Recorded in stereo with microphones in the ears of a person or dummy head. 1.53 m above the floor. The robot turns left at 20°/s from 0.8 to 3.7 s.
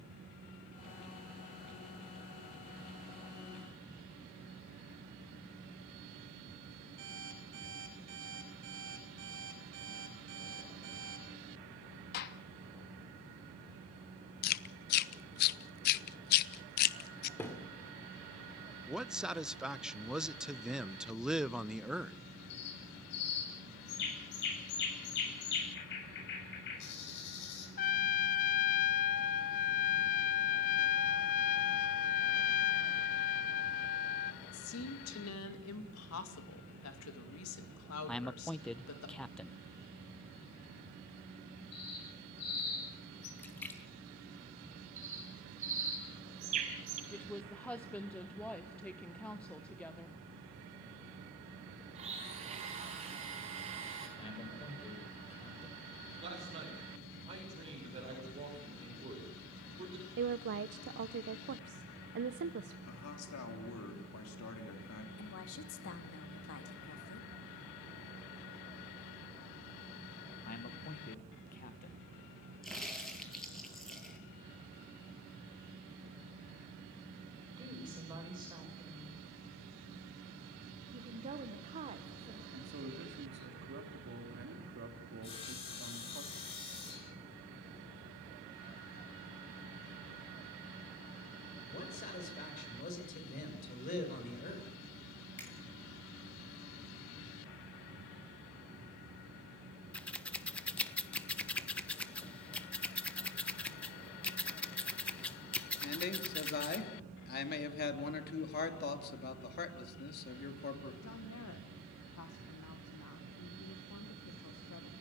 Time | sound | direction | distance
7.0 | an alarm clock | 60° right (ahead or behind) | 4 m
12.1 | a gunshot | 50° left (ahead or behind) | 1.3 m
14.4 | chewing | 50° left (ahead or behind) | 0.8 m
17.4 | a thud | 10° left (ahead or behind) | 2 m
18.9 | a man speaking | 5° right (ahead or behind) | 0.6 m
22.5 | a bird | 60° left (ahead or behind) | 8.5 m
27.8 | a trumpet | 40° left (ahead or behind) | 0.6 m
34.4 | a woman speaking | 70° left (ahead or behind) | 2.5 m
38.1 | a man speaking | centre (ahead or behind) | 0.6 m
41.7 | a bird | 85° left | 6.5 m
43.4 | a splash | 5° left (ahead or behind) | 3 m
45.0 | a bird | 40° right (ahead or behind) | 4 m
47.1 | a woman speaking | centre (ahead or behind) | 1.0 m
51.9 | a blender | 35° right (ahead or behind) | 4.5 m
54.2 | a man speaking | 25° left (ahead or behind) | 5.5 m
56.2 | a man speaking | 30° right (ahead or behind) | 6 m
60.2 | a woman speaking | 45° right (ahead or behind) | 0.7 m
62.9 | a man speaking | 85° left | 3 m
65.2 | a woman speaking | 65° left (ahead or behind) | 2.5 m
70.5 | a man speaking | 45° left (ahead or behind) | 2.0 m
72.6 | a crack | centre (ahead or behind) | 4.5 m
77.6 | a woman speaking | 20° right (ahead or behind) | 5.5 m
80.9 | a woman speaking | 30° right (ahead or behind) | 1.6 m
82.5 | a man speaking | 50° right (ahead or behind) | 3 m
85.2 | sawing | 25° left (ahead or behind) | 7 m
91.7 | a man speaking | 45° left (ahead or behind) | 7 m
95.4 | a finger snap | 5° left (ahead or behind) | 7.5 m
99.9 | scissors | 5° left (ahead or behind) | 1.2 m
105.8 | a man speaking | 50° left (ahead or behind) | 3 m
111.0 | a woman speaking | 85° left | 1.7 m